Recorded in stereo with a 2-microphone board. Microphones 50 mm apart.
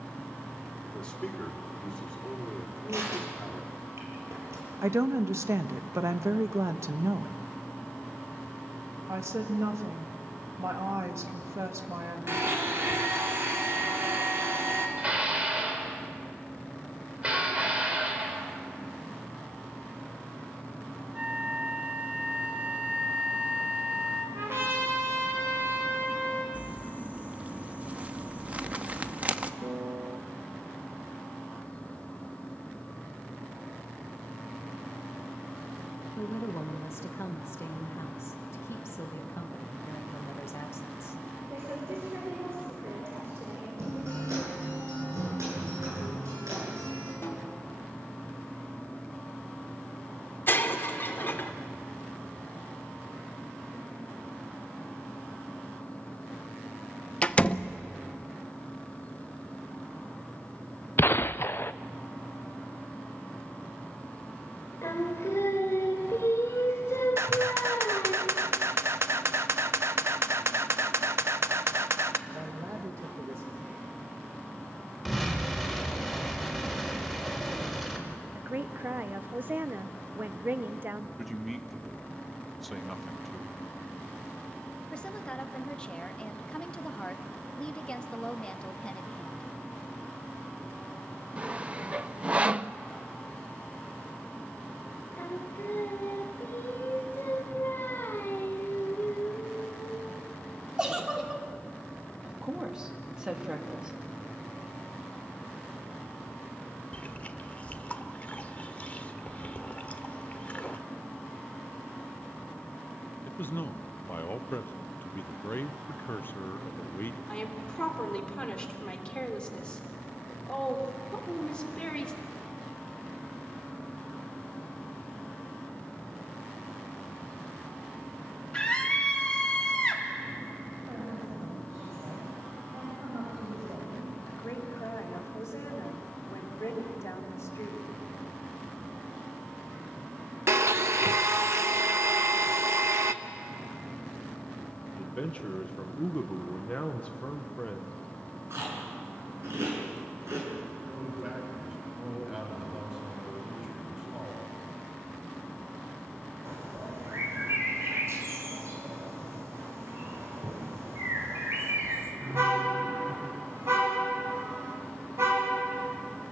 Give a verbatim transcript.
The speaker uses only a portable power. I don't understand it, but I'm very glad to know it. I said nothing. My eyes confessed my anger. The little woman was to come and stay in the house to keep Sylvia company during her mother's absence. There's a discrepancy attached to the great cry of Hosanna went ringing down. Could you meet the boy? Say nothing to him. Priscilla got up from her chair and, coming to the hearth, leaned against the low mantel, pen in hand. Of course, said Freckles. It was known by all present to be the brave precursor of a weight. I am properly punished for my carelessness. Oh, what will Miss Berry... A great cry of Hosanna went ringing down the street. Adventurers from Oogaboo were now his firm friends. Going back to out of the house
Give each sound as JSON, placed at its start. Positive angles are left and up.
{"t": 0.8, "sound": "a man speaking", "side_deg": 20, "distance_m": 3.5}
{"t": 2.9, "sound": "crushing", "side_deg": -75, "distance_m": 7.0}
{"t": 4.8, "sound": "a woman speaking", "side_deg": -70, "distance_m": 1.0}
{"t": 9.1, "sound": "a woman speaking", "side_deg": -80, "distance_m": 2.0}
{"t": 12.3, "sound": "a blender", "side_deg": -65, "distance_m": 3.0}
{"t": 15.0, "sound": "dishes clattering", "side_deg": -30, "distance_m": 3.5}
{"t": 21.1, "sound": "a flute", "side_deg": -30, "distance_m": 1.7}
{"t": 24.4, "sound": "a trumpet", "side_deg": -60, "distance_m": 5.0}
{"t": 26.5, "sound": "crumpling", "side_deg": -30, "distance_m": 0.9}
{"t": 29.6, "sound": "a piano", "side_deg": -55, "distance_m": 0.9}
{"t": 36.2, "sound": "a woman speaking", "side_deg": 60, "distance_m": 1.6}
{"t": 41.5, "sound": "a woman speaking", "side_deg": -60, "distance_m": 5.0}
{"t": 43.8, "sound": "a guitar", "side_deg": -75, "distance_m": 9.5}
{"t": 47.2, "sound": "a snare drum", "side_deg": 55, "distance_m": 4.5}
{"t": 50.5, "sound": "breaking glass", "side_deg": 50, "distance_m": 2.0}
{"t": 57.2, "sound": "a door slam", "side_deg": 25, "distance_m": 0.7}
{"t": 61.0, "sound": "a gunshot", "side_deg": 55, "distance_m": 0.5}
{"t": 64.8, "sound": "singing", "side_deg": 75, "distance_m": 2.5}
{"t": 67.2, "sound": "a camera shutter", "side_deg": -60, "distance_m": 0.7}
{"t": 72.3, "sound": "a man speaking", "side_deg": -65, "distance_m": 1.8}
{"t": 75.0, "sound": "an explosion", "side_deg": -5, "distance_m": 5.0}
{"t": 78.3, "sound": "a woman speaking", "side_deg": -45, "distance_m": 0.8}
{"t": 81.2, "sound": "a man speaking", "side_deg": 0, "distance_m": 1.3}
{"t": 84.9, "sound": "a woman speaking", "side_deg": 20, "distance_m": 1.3}
{"t": 91.4, "sound": "sawing", "side_deg": -25, "distance_m": 0.6}
{"t": 95.2, "sound": "singing", "side_deg": 50, "distance_m": 1.3}
{"t": 100.8, "sound": "a giggle", "side_deg": -15, "distance_m": 2.0}
{"t": 102.2, "sound": "a woman speaking", "side_deg": -20, "distance_m": 2.5}
{"t": 106.9, "sound": "chewing", "side_deg": 30, "distance_m": 1.3}
{"t": 113.2, "sound": "a man speaking", "side_deg": 45, "distance_m": 0.6}
{"t": 117.3, "sound": "a woman speaking", "side_deg": 20, "distance_m": 3.0}
{"t": 128.5, "sound": "a scream", "side_deg": 20, "distance_m": 3.5}
{"t": 130.9, "sound": "a woman speaking", "side_deg": -70, "distance_m": 8.0}
{"t": 134.3, "sound": "a woman speaking", "side_deg": 85, "distance_m": 3.5}
{"t": 140.5, "sound": "a blender", "side_deg": -70, "distance_m": 0.9}
{"t": 144.9, "sound": "a man speaking", "side_deg": 30, "distance_m": 1.2}
{"t": 148.5, "sound": "chewing", "side_deg": -65, "distance_m": 7.5}
{"t": 150.8, "sound": "a man speaking", "side_deg": -20, "distance_m": 9.5}
{"t": 156.4, "sound": "a bird", "side_deg": -70, "distance_m": 4.5}
{"t": 162.2, "sound": "a car horn", "side_deg": -65, "distance_m": 7.0}